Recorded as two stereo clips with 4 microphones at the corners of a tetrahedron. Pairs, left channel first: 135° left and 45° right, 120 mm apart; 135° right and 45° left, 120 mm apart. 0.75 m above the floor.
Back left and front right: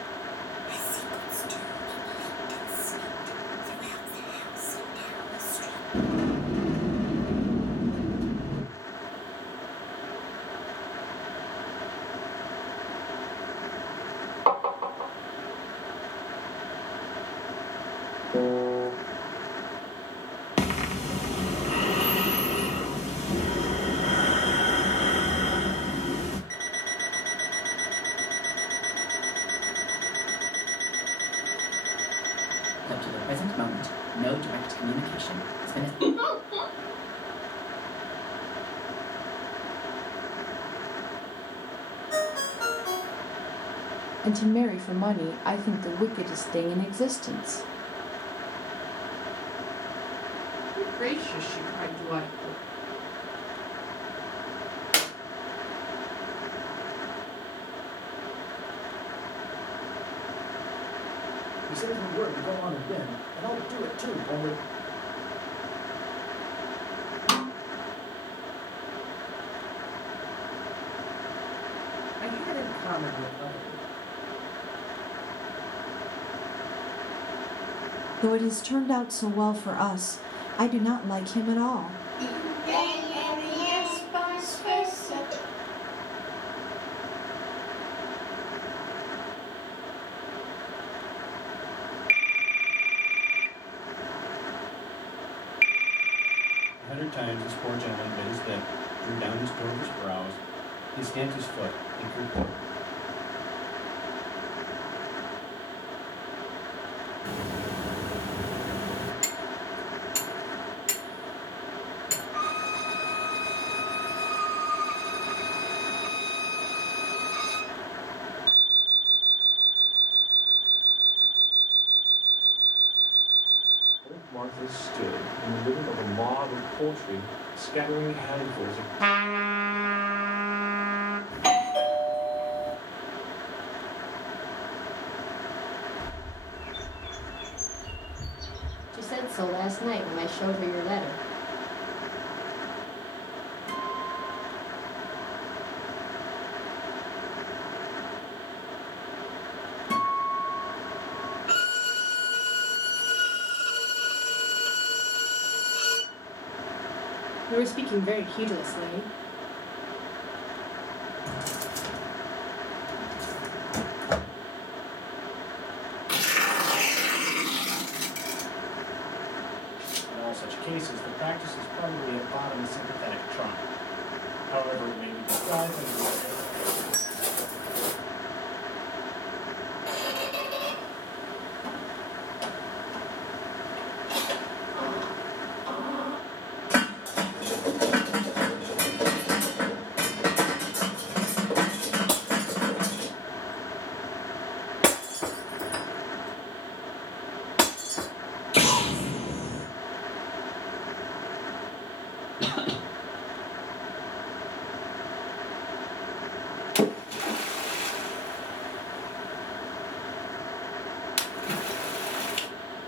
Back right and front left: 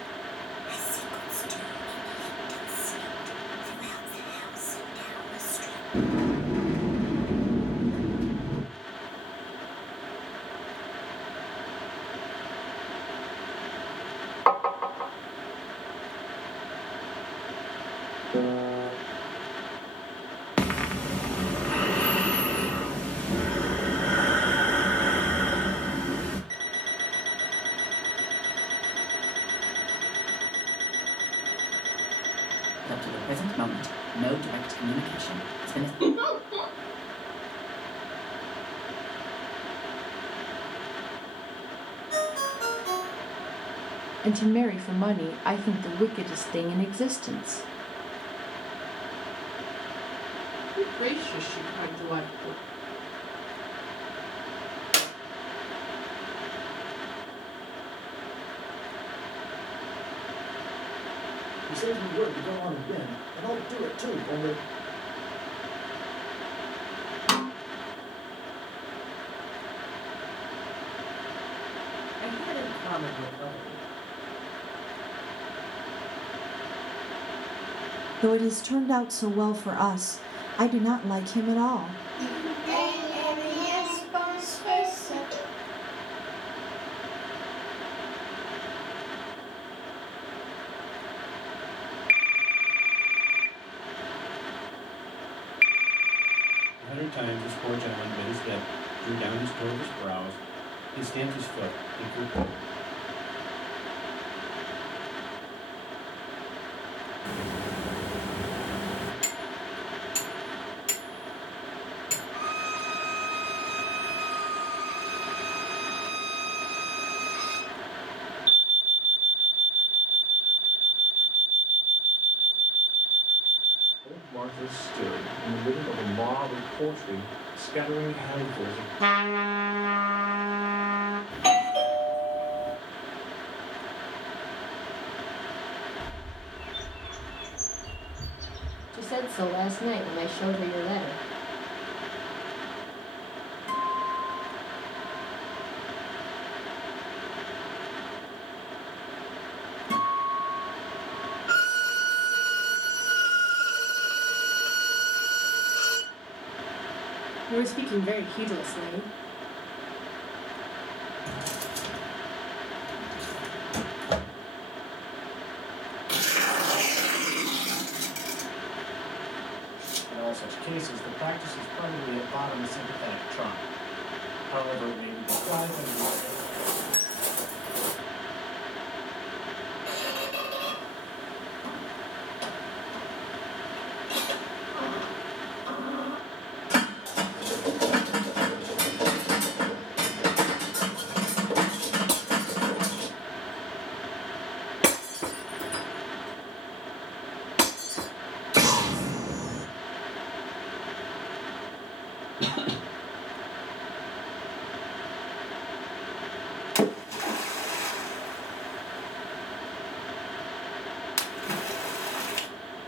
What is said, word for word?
As he could still be lit and sweet throughout the house and down the street. Up to the present moment, no direct communication has been established. And to marry for money, I think the wickedest thing in existence. Oh, gracious, she cried delightfully. He said we were to go on and win, and I'll do it too, only... I had in common with others. Though it has turned out so well for us, I do not like him at all. A hundred times this poor gentleman bit his lip, drew down his curved brows, and stamped his foot, and drew. Martha stood in the middle of a mob of poultry, scattering handfuls of... She said so last night when I showed her your letter. You were speaking very heedlessly. In all such cases, the practice is probably at bottom a sympathetic trauma. However, it may be described as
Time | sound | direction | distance
0.7 | whispering | 140° left | 1.5 m
5.9 | a sliding door | 120° left | 1.4 m
14.5 | tapping | 55° right | 0.5 m
18.3 | a piano | 65° left | 1.5 m
20.6 | breathing | 145° left | 0.8 m
26.5 | an alarm clock | 65° left | 1.1 m
32.9 | a man speaking | 95° left | 1.7 m
36.0 | a giggle | 90° left | 2.0 m
42.1 | a ringtone | 170° right | 1.3 m
44.2 | a woman speaking | 120° left | 0.8 m
50.8 | a woman speaking | 65° left | 3.5 m
54.9 | a clap | 60° left | 1.6 m
61.7 | a man speaking | 85° left | 4 m
67.3 | a snare drum | 130° left | 1.8 m
72.2 | a man speaking | 60° left | 2.5 m
78.2 | a woman speaking | 95° left | 0.6 m
82.2 | singing | 110° left | 1.8 m
85.3 | a cowbell | 80° left | 1.3 m
92.1 | a phone ringing | 120° left | 0.6 m
96.8 | a man speaking | 80° left | 4 m
102.3 | knocking | 25° right | 0.6 m
107.2 | a hiss | 65° right | 0.6 m
109.2 | hammering | 70° left | 3.5 m
112.3 | a violin | 70° left | 3.5 m
118.5 | an alarm | 105° left | 0.7 m
124.0 | a man speaking | 105° left | 2 m
129.0 | a trumpet | 45° left | 1.6 m
131.3 | a doorbell | 60° left | 3.5 m
136.0 | a bird | 40° left | 1.1 m
138.9 | a woman speaking | 175° right | 0.8 m
143.7 | a guitar | 115° left | 1.7 m
149.9 | a guitar | 60° left | 3 m
151.5 | a violin | 165° left | 0.8 m
157.5 | a woman speaking | 155° left | 1.2 m
161.3 | a drawer | 70° left | 1.0 m
166.1 | tearing paper | 90° left | 3 m
170.1 | a man speaking | 100° left | 3 m
175.3 | footsteps | 65° left | 2.5 m
176.9 | a bell | 90° left | 0.9 m
179.9 | a squeak | 80° left | 3 m
186.7 | dishes clattering | 65° left | 1.9 m
192.1 | breaking glass | 60° left | 4 m
198.5 | an explosion | 105° left | 0.5 m
202.4 | a cough | 55° left | 0.7 m
206.8 | a splash | 160° left | 1.5 m